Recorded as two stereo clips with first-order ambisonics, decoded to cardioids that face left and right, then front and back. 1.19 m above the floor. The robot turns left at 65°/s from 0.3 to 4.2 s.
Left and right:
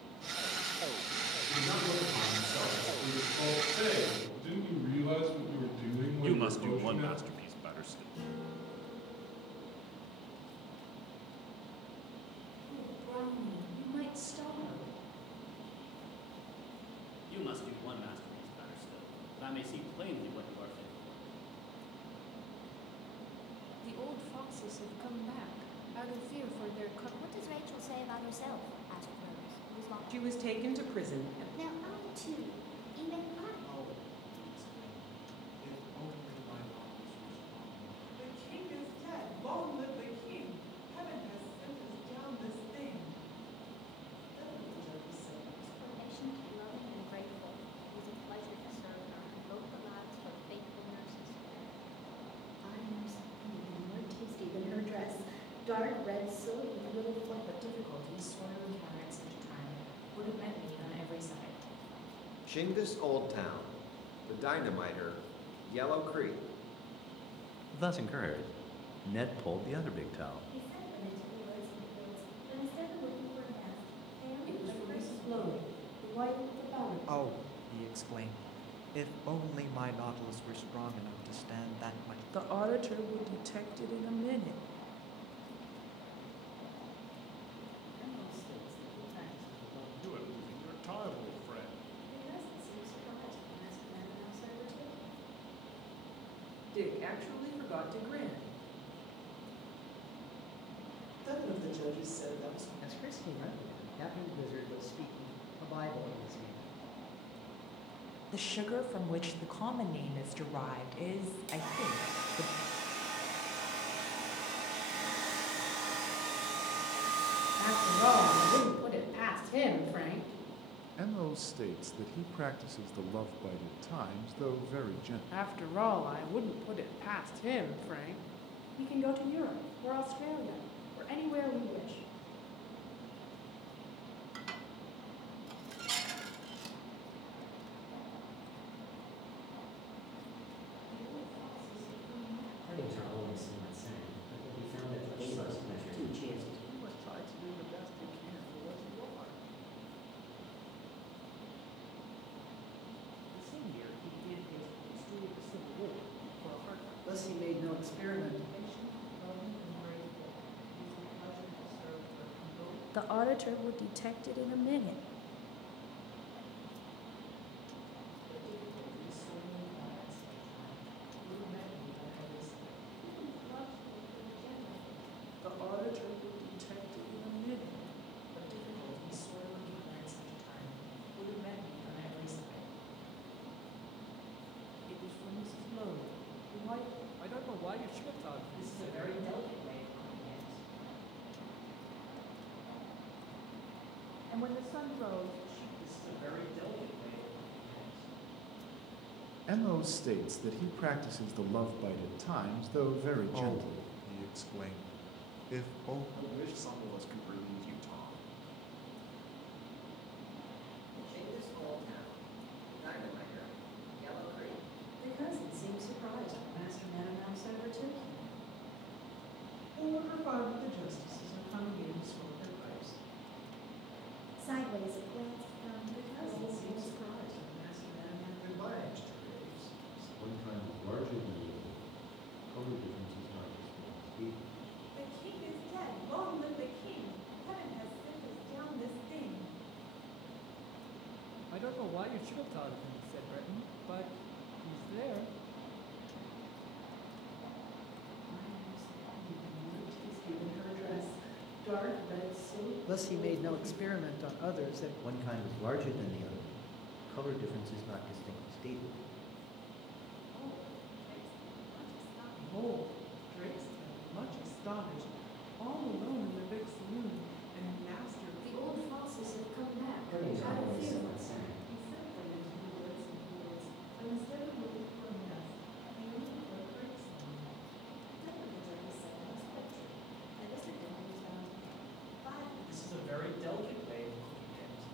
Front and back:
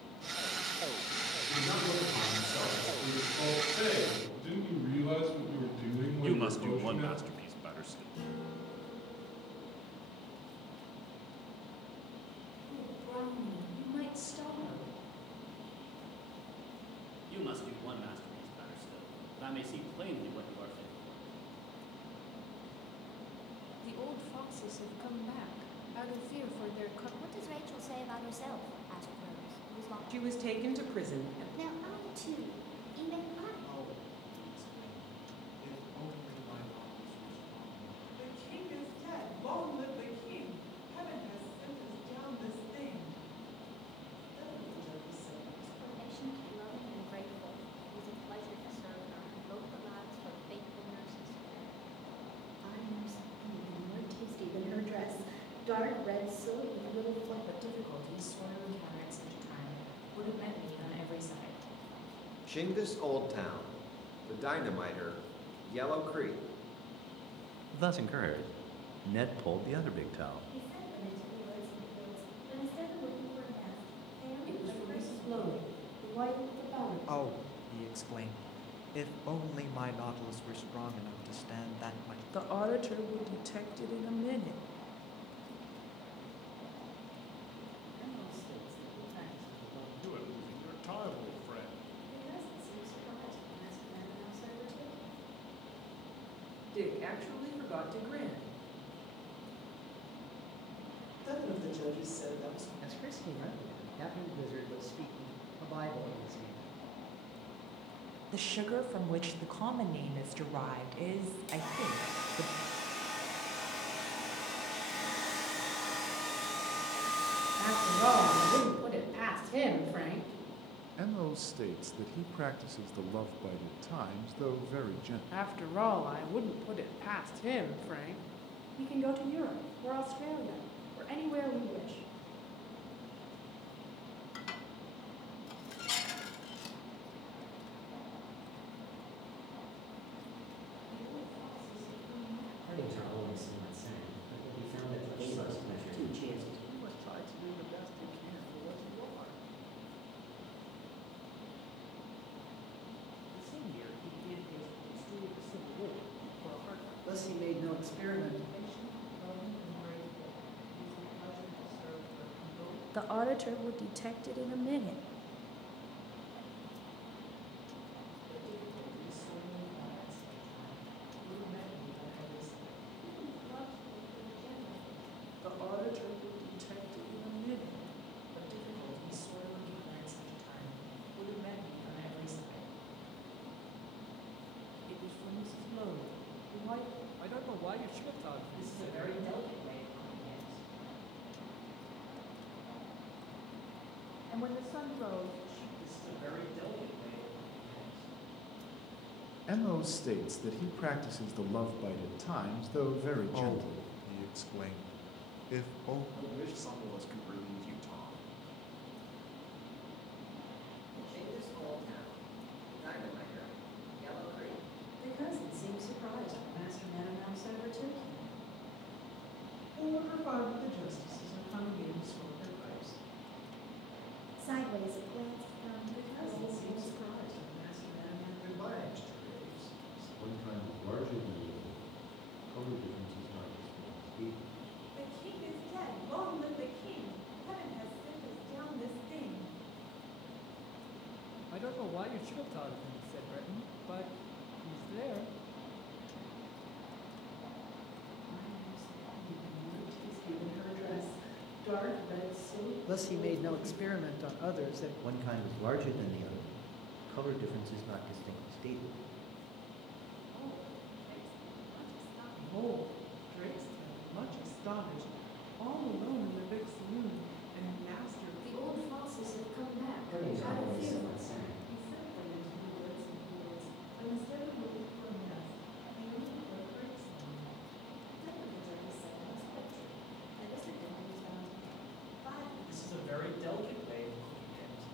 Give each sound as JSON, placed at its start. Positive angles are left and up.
{"t": 1.5, "sound": "a man speaking", "azimuth_deg": 35, "distance_m": 4.0}
{"t": 3.3, "sound": "a man speaking", "azimuth_deg": -10, "distance_m": 5.5}
{"t": 6.2, "sound": "a man speaking", "azimuth_deg": -110, "distance_m": 0.7}
{"t": 8.1, "sound": "a guitar", "azimuth_deg": 15, "distance_m": 3.5}
{"t": 12.7, "sound": "a woman speaking", "azimuth_deg": -45, "distance_m": 2.5}
{"t": 17.3, "sound": "a man speaking", "azimuth_deg": 130, "distance_m": 1.9}
{"t": 23.8, "sound": "a woman speaking", "azimuth_deg": -30, "distance_m": 1.1}
{"t": 27.2, "sound": "a woman speaking", "azimuth_deg": 90, "distance_m": 0.8}
{"t": 30.1, "sound": "a woman speaking", "azimuth_deg": -130, "distance_m": 1.3}
{"t": 31.6, "sound": "a woman speaking", "azimuth_deg": -155, "distance_m": 1.8}
{"t": 33.6, "sound": "a man speaking", "azimuth_deg": 0, "distance_m": 2.5}
{"t": 38.2, "sound": "a woman speaking", "azimuth_deg": -10, "distance_m": 5.0}
{"t": 44.4, "sound": "a woman speaking", "azimuth_deg": 50, "distance_m": 5.0}
{"t": 46.0, "sound": "a woman speaking", "azimuth_deg": 105, "distance_m": 1.3}
{"t": 52.6, "sound": "a woman speaking", "azimuth_deg": -150, "distance_m": 4.0}
{"t": 57.5, "sound": "a woman speaking", "azimuth_deg": 0, "distance_m": 2.5}
{"t": 62.5, "sound": "a man speaking", "azimuth_deg": 80, "distance_m": 1.0}
{"t": 67.7, "sound": "a man speaking", "azimuth_deg": 175, "distance_m": 0.7}
{"t": 70.5, "sound": "a woman speaking", "azimuth_deg": -80, "distance_m": 5.5}
{"t": 74.5, "sound": "a woman speaking", "azimuth_deg": -125, "distance_m": 2.5}
{"t": 77.1, "sound": "a man speaking", "azimuth_deg": -55, "distance_m": 0.7}
{"t": 82.3, "sound": "a woman speaking", "azimuth_deg": -55, "distance_m": 0.8}
{"t": 88.0, "sound": "a man speaking", "azimuth_deg": 140, "distance_m": 1.8}
{"t": 90.0, "sound": "a man speaking", "azimuth_deg": -35, "distance_m": 1.0}
{"t": 92.1, "sound": "a woman speaking", "azimuth_deg": -110, "distance_m": 5.0}
{"t": 96.7, "sound": "a woman speaking", "azimuth_deg": -115, "distance_m": 2.0}
{"t": 101.2, "sound": "a woman speaking", "azimuth_deg": -55, "distance_m": 3.5}
{"t": 102.8, "sound": "a man speaking", "azimuth_deg": 125, "distance_m": 0.9}
{"t": 108.3, "sound": "a woman speaking", "azimuth_deg": 155, "distance_m": 0.9}
{"t": 111.5, "sound": "a hair dryer", "azimuth_deg": -75, "distance_m": 3.0}
{"t": 117.6, "sound": "a woman speaking", "azimuth_deg": 110, "distance_m": 2.5}
{"t": 121.0, "sound": "a man speaking", "azimuth_deg": -140, "distance_m": 0.5}
{"t": 125.3, "sound": "a woman speaking", "azimuth_deg": 50, "distance_m": 0.8}
{"t": 128.8, "sound": "a woman speaking", "azimuth_deg": 110, "distance_m": 1.9}
{"t": 134.3, "sound": "dishes clattering", "azimuth_deg": -35, "distance_m": 0.8}
{"t": 140.9, "sound": "a woman speaking", "azimuth_deg": -20, "distance_m": 2.5}
{"t": 142.6, "sound": "a man speaking", "azimuth_deg": 175, "distance_m": 1.7}
{"t": 145.0, "sound": "a man speaking", "azimuth_deg": -170, "distance_m": 3.5}
{"t": 146.7, "sound": "a man speaking", "azimuth_deg": -165, "distance_m": 1.3}
{"t": 153.3, "sound": "a man speaking", "azimuth_deg": -60, "distance_m": 0.7}
{"t": 157.1, "sound": "a man speaking", "azimuth_deg": -145, "distance_m": 2.0}
{"t": 158.5, "sound": "a woman speaking", "azimuth_deg": -75, "distance_m": 5.0}
{"t": 162.9, "sound": "a woman speaking", "azimuth_deg": 95, "distance_m": 0.6}
{"t": 168.3, "sound": "a woman speaking", "azimuth_deg": -135, "distance_m": 3.5}
{"t": 173.0, "sound": "a woman speaking", "azimuth_deg": -90, "distance_m": 1.7}
{"t": 175.4, "sound": "a woman speaking", "azimuth_deg": -135, "distance_m": 1.9}
{"t": 178.3, "sound": "a woman speaking", "azimuth_deg": 160, "distance_m": 2.5}
{"t": 184.9, "sound": "a woman speaking", "azimuth_deg": -160, "distance_m": 1.2}
{"t": 187.2, "sound": "a man speaking", "azimuth_deg": -165, "distance_m": 1.0}
{"t": 188.6, "sound": "a man speaking", "azimuth_deg": -150, "distance_m": 3.0}
{"t": 194.3, "sound": "a woman speaking", "azimuth_deg": -60, "distance_m": 0.7}
{"t": 195.8, "sound": "a man speaking", "azimuth_deg": -115, "distance_m": 2.0}
{"t": 199.5, "sound": "a man speaking", "azimuth_deg": -65, "distance_m": 0.9}
{"t": 203.3, "sound": "a man speaking", "azimuth_deg": 0, "distance_m": 0.6}
{"t": 206.2, "sound": "a man speaking", "azimuth_deg": -95, "distance_m": 1.4}
{"t": 211.1, "sound": "a man speaking", "azimuth_deg": -100, "distance_m": 5.0}
{"t": 215.0, "sound": "a woman speaking", "azimuth_deg": -55, "distance_m": 4.5}
{"t": 219.8, "sound": "a woman speaking", "azimuth_deg": -90, "distance_m": 5.5}
{"t": 224.4, "sound": "a woman speaking", "azimuth_deg": -155, "distance_m": 1.3}
{"t": 225.9, "sound": "a woman speaking", "azimuth_deg": 5, "distance_m": 1.9}
{"t": 228.4, "sound": "a man speaking", "azimuth_deg": -85, "distance_m": 4.5}
{"t": 230.2, "sound": "a man speaking", "azimuth_deg": 10, "distance_m": 4.5}
{"t": 234.9, "sound": "a woman speaking", "azimuth_deg": -75, "distance_m": 5.5}
{"t": 241.5, "sound": "a man speaking", "azimuth_deg": -65, "distance_m": 0.6}
{"t": 248.3, "sound": "a woman speaking", "azimuth_deg": 0, "distance_m": 5.0}
{"t": 252.9, "sound": "a man speaking", "azimuth_deg": 50, "distance_m": 0.7}
{"t": 255.0, "sound": "a man speaking", "azimuth_deg": 175, "distance_m": 0.9}
{"t": 260.2, "sound": "a woman speaking", "azimuth_deg": 160, "distance_m": 2.5}
{"t": 262.4, "sound": "a woman speaking", "azimuth_deg": -170, "distance_m": 1.3}
{"t": 268.4, "sound": "a woman speaking", "azimuth_deg": -75, "distance_m": 5.5}
{"t": 270.0, "sound": "a man speaking", "azimuth_deg": -85, "distance_m": 2.5}
{"t": 271.7, "sound": "a woman speaking", "azimuth_deg": -10, "distance_m": 2.5}
{"t": 278.2, "sound": "a woman speaking", "azimuth_deg": 45, "distance_m": 3.5}
{"t": 282.6, "sound": "a man speaking", "azimuth_deg": -15, "distance_m": 4.5}